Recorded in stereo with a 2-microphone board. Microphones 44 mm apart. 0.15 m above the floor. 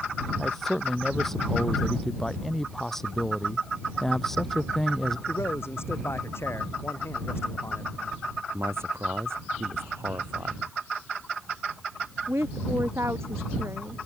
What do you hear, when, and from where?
0.4 s a man speaking: 5° left (ahead or behind)
5.3 s a man speaking: 70° left (ahead or behind)
8.5 s a man speaking: 75° right (ahead or behind)
12.3 s a woman speaking: 75° right (ahead or behind)